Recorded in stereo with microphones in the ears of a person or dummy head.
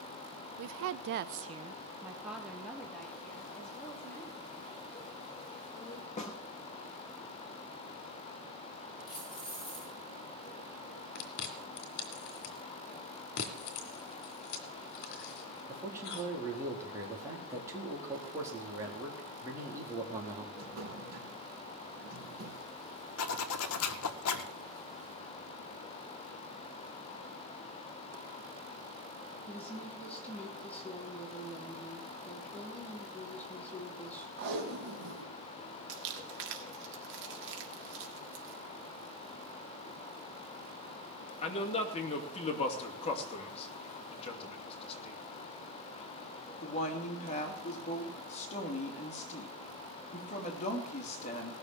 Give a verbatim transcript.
We've had deaths here. My father and mother died here, as well as me. The fortune teller revealed to her the fact that two occult forces were at work, bringing evil upon the home. It is needless to make this young mother younger, and only in the foolishness of this. I know nothing of filibuster customs, the gentleman is distinct. The winding path was both stony and steep, and from a donkey's stand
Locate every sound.
0.6 s a woman speaking: 65° right (ahead or behind), 0.8 m; by 6.1 s 10° left (ahead or behind), 5 m
6.2 s a snare drum: 35° left (ahead or behind), 1.6 m
9.1 s keys jangling: 25° left (ahead or behind), 5.5 m
11.2 s chewing: 45° left (ahead or behind), 2 m
15.7 s a man speaking: 20° right (ahead or behind), 4 m
20.6 s a drawer: 55° right (ahead or behind), 4 m
23.2 s a zipper: 80° left, 1.4 m
29.5 s a woman speaking: 10° left (ahead or behind), 3.5 m
34.4 s tape being pulled: 60° right (ahead or behind), 3.5 m
35.9 s crumpling: 65° right (ahead or behind), 2 m
41.4 s a man speaking: 30° left (ahead or behind), 2.5 m
46.6 s a woman speaking: 35° left (ahead or behind), 2.5 m